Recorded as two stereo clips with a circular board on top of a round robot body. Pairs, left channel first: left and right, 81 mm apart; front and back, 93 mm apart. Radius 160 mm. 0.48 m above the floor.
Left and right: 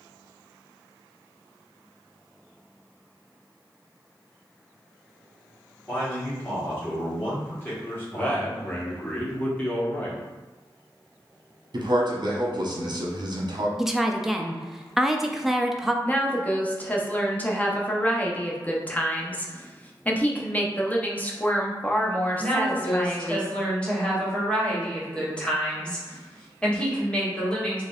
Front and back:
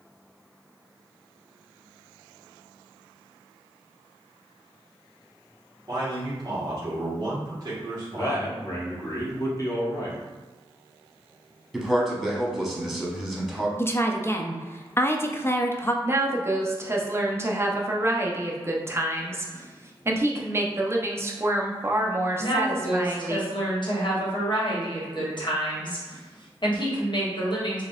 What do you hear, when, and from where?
5.9 s a man speaking: 145° left, 1.7 m
8.1 s a man speaking: 25° left, 1.6 m
11.7 s a man speaking: 90° right, 1.1 m
13.8 s a woman speaking: 10° right, 0.7 m
16.0 s a woman speaking: 145° left, 1.0 m
22.4 s a woman speaking: 15° left, 1.8 m